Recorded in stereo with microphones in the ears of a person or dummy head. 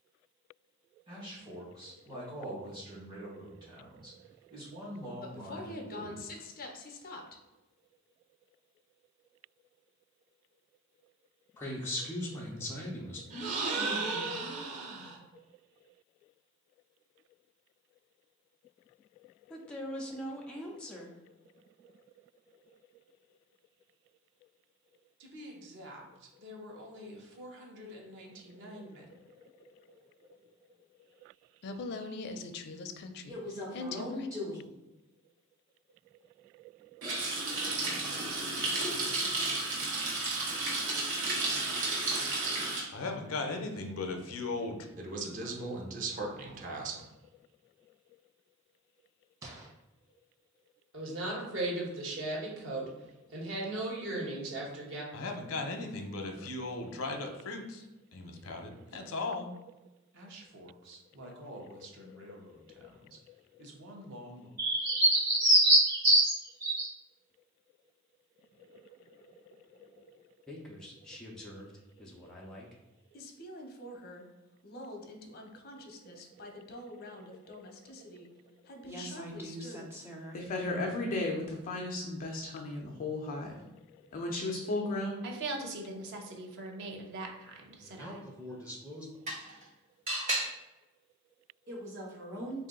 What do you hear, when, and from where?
1.1 s a man speaking: 30° right (ahead or behind), 1.9 m
5.2 s a woman speaking: 45° left (ahead or behind), 0.7 m
11.6 s a man speaking: 10° left (ahead or behind), 0.7 m
13.3 s a gasp: 40° right (ahead or behind), 0.8 m
19.5 s a woman speaking: 5° left (ahead or behind), 0.5 m
25.2 s a woman speaking: 60° right (ahead or behind), 1.1 m
31.6 s a woman speaking: 60° left (ahead or behind), 0.5 m
33.3 s a woman speaking: 20° right (ahead or behind), 1.2 m
37.0 s a running tap: 75° right (ahead or behind), 1.1 m
42.9 s a man speaking: 75° left (ahead or behind), 0.6 m
45.0 s a man speaking: 40° right (ahead or behind), 0.9 m
49.4 s a gunshot: 15° right (ahead or behind), 1.0 m
50.9 s a woman speaking: 70° right (ahead or behind), 1.4 m
55.1 s a man speaking: 80° left, 0.7 m
60.1 s a man speaking: 70° right (ahead or behind), 1.0 m
64.6 s a bird: 45° right (ahead or behind), 1.3 m
70.5 s a man speaking: 5° left (ahead or behind), 0.6 m
73.1 s a woman speaking: 50° left (ahead or behind), 0.8 m
78.8 s a woman speaking: 15° right (ahead or behind), 0.7 m
80.3 s a woman speaking: 45° left (ahead or behind), 0.5 m
85.2 s a woman speaking: 65° right (ahead or behind), 0.8 m
87.8 s a man speaking: 5° right (ahead or behind), 0.6 m
89.3 s dishes clattering: 45° right (ahead or behind), 0.8 m
91.7 s a woman speaking: 75° right (ahead or behind), 1.5 m